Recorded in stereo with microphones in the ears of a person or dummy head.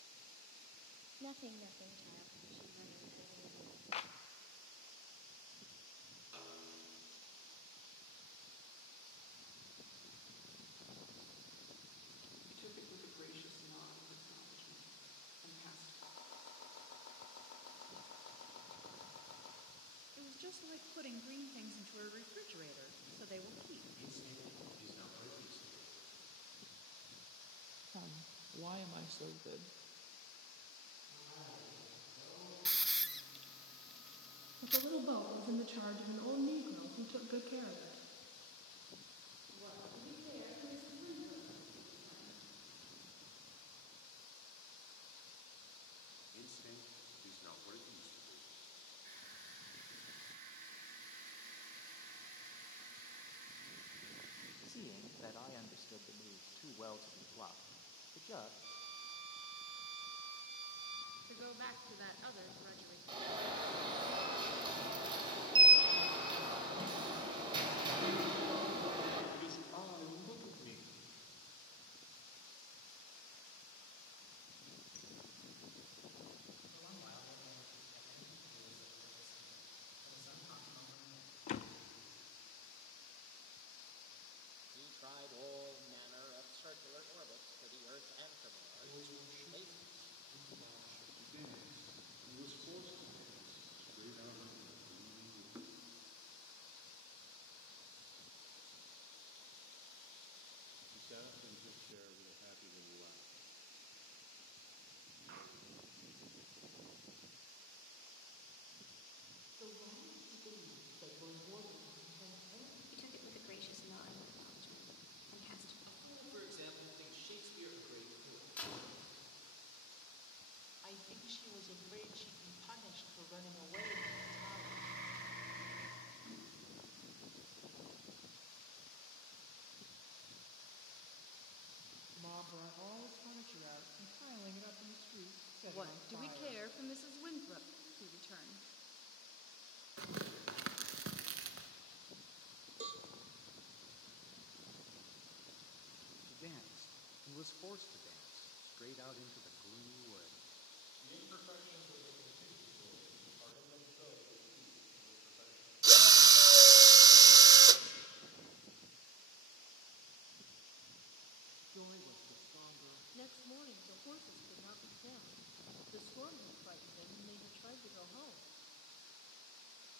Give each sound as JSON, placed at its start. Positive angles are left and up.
{"t": 1.2, "sound": "a woman speaking", "side_deg": -25, "distance_m": 0.6}
{"t": 3.9, "sound": "a clap", "side_deg": 35, "distance_m": 0.6}
{"t": 6.3, "sound": "a snare drum", "side_deg": -15, "distance_m": 6.0}
{"t": 12.5, "sound": "a woman speaking", "side_deg": 45, "distance_m": 4.0}
{"t": 16.0, "sound": "chopping", "side_deg": 65, "distance_m": 6.5}
{"t": 20.2, "sound": "a woman speaking", "side_deg": -45, "distance_m": 0.9}
{"t": 24.0, "sound": "a man speaking", "side_deg": 45, "distance_m": 6.5}
{"t": 27.9, "sound": "a woman speaking", "side_deg": -30, "distance_m": 0.6}
{"t": 31.1, "sound": "a cough", "side_deg": 75, "distance_m": 9.0}
{"t": 32.6, "sound": "a hiss", "side_deg": 0, "distance_m": 0.9}
{"t": 34.6, "sound": "a woman speaking", "side_deg": -80, "distance_m": 1.7}
{"t": 39.5, "sound": "a woman speaking", "side_deg": -40, "distance_m": 4.5}
{"t": 46.3, "sound": "a man speaking", "side_deg": 60, "distance_m": 2.5}
{"t": 49.0, "sound": "crushing", "side_deg": -45, "distance_m": 2.5}
{"t": 54.6, "sound": "a man speaking", "side_deg": 20, "distance_m": 1.4}
{"t": 58.6, "sound": "a violin", "side_deg": -35, "distance_m": 6.0}
{"t": 61.3, "sound": "a woman speaking", "side_deg": -60, "distance_m": 1.1}
{"t": 63.1, "sound": "an alarm", "side_deg": -30, "distance_m": 4.5}
{"t": 69.3, "sound": "a man speaking", "side_deg": 30, "distance_m": 3.5}
{"t": 75.0, "sound": "a clink", "side_deg": 85, "distance_m": 6.0}
{"t": 76.7, "sound": "a man speaking", "side_deg": 75, "distance_m": 6.0}
{"t": 81.5, "sound": "a door slam", "side_deg": 50, "distance_m": 0.9}
{"t": 84.7, "sound": "a man speaking", "side_deg": -25, "distance_m": 1.3}
{"t": 88.7, "sound": "a man speaking", "side_deg": -45, "distance_m": 5.0}
{"t": 91.2, "sound": "a man speaking", "side_deg": -40, "distance_m": 2.5}
{"t": 95.5, "sound": "knocking", "side_deg": -15, "distance_m": 1.9}
{"t": 100.9, "sound": "a man speaking", "side_deg": -55, "distance_m": 1.3}
{"t": 105.3, "sound": "a clunk", "side_deg": -55, "distance_m": 0.6}
{"t": 109.5, "sound": "a woman speaking", "side_deg": -20, "distance_m": 3.5}
{"t": 112.9, "sound": "a woman speaking", "side_deg": 60, "distance_m": 3.0}
{"t": 115.9, "sound": "a man speaking", "side_deg": -85, "distance_m": 5.0}
{"t": 118.6, "sound": "a gunshot", "side_deg": 5, "distance_m": 3.5}
{"t": 120.8, "sound": "a man speaking", "side_deg": 0, "distance_m": 3.0}
{"t": 123.7, "sound": "a bird", "side_deg": -55, "distance_m": 4.0}
{"t": 126.2, "sound": "knocking", "side_deg": -50, "distance_m": 8.0}
{"t": 132.2, "sound": "a woman speaking", "side_deg": -30, "distance_m": 1.2}
{"t": 135.7, "sound": "a woman speaking", "side_deg": 5, "distance_m": 1.3}
{"t": 140.0, "sound": "tearing paper", "side_deg": -65, "distance_m": 1.0}
{"t": 142.8, "sound": "a cowbell", "side_deg": -35, "distance_m": 0.9}
{"t": 146.2, "sound": "a man speaking", "side_deg": 20, "distance_m": 0.9}
{"t": 151.0, "sound": "a man speaking", "side_deg": 20, "distance_m": 7.5}
{"t": 155.8, "sound": "a drill", "side_deg": -25, "distance_m": 0.5}
{"t": 161.7, "sound": "a woman speaking", "side_deg": -75, "distance_m": 1.1}
{"t": 163.1, "sound": "a woman speaking", "side_deg": 40, "distance_m": 1.6}